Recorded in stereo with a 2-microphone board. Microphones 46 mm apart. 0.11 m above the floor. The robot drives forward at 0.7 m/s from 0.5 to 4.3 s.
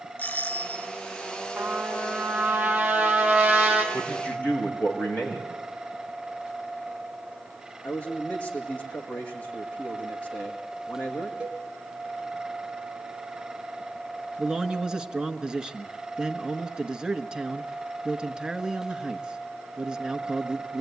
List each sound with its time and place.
0.2 s a doorbell: 35° left (ahead or behind), 2.0 m
1.6 s a trumpet: 45° right (ahead or behind), 2.5 m; by 3.8 s 25° right (ahead or behind), 3.5 m
3.9 s a man speaking: 25° left (ahead or behind), 6 m
7.8 s a man speaking: 30° left (ahead or behind), 4.5 m
11.4 s a cowbell: 20° right (ahead or behind), 1.2 m
14.4 s a man speaking: 20° right (ahead or behind), 1.1 m